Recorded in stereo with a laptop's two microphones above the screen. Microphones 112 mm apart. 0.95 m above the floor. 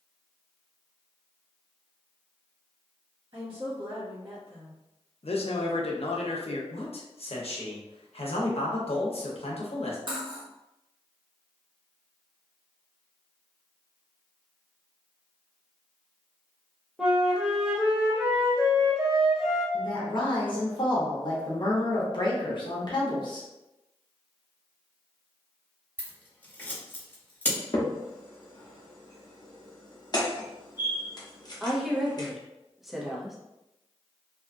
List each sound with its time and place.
3.3 s a woman speaking: 50° right (ahead or behind), 1.4 m
5.2 s a man speaking: 65° left (ahead or behind), 0.6 m
6.7 s a man speaking: 65° left (ahead or behind), 0.8 m
10.1 s cutlery clinking: 45° right (ahead or behind), 0.6 m
17.0 s a flute: 10° right (ahead or behind), 1.3 m
19.7 s a woman speaking: 45° left (ahead or behind), 0.8 m
26.0 s scissors: 20° left (ahead or behind), 1.6 m
27.7 s a crack: 40° left (ahead or behind), 0.6 m
31.6 s a woman speaking: centre (ahead or behind), 0.8 m